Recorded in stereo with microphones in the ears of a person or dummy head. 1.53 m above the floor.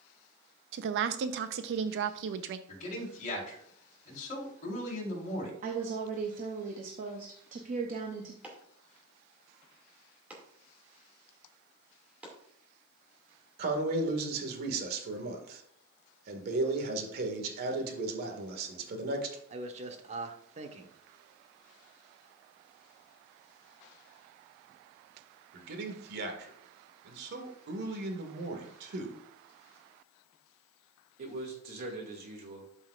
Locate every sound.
0.7 s a woman speaking: 60° right (ahead or behind), 0.7 m
2.7 s a man speaking: 45° left (ahead or behind), 4 m
5.6 s a woman speaking: 45° right (ahead or behind), 0.8 m
8.4 s chopping: 10° right (ahead or behind), 2.5 m
13.6 s a man speaking: 55° right (ahead or behind), 1.9 m
19.5 s a man speaking: 35° right (ahead or behind), 1.0 m
25.5 s a man speaking: 60° right (ahead or behind), 1.9 m
31.2 s a man speaking: 50° right (ahead or behind), 2 m